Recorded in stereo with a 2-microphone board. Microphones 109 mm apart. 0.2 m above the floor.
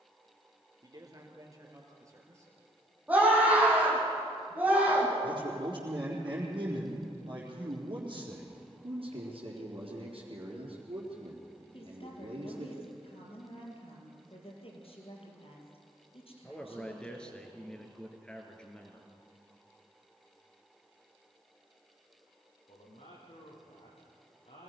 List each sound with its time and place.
0.8 s a man speaking: 35° right (ahead or behind), 3.5 m; by 2.5 s 25° right (ahead or behind), 4.5 m
3.1 s a scream: 15° right (ahead or behind), 10 m
5.2 s a man speaking: 45° right (ahead or behind), 4.5 m
8.8 s a man speaking: 55° right (ahead or behind), 4.5 m
11.7 s a woman speaking: 60° left (ahead or behind), 5 m
16.4 s a man speaking: 10° left (ahead or behind), 3 m
22.7 s a man speaking: 80° left, 7 m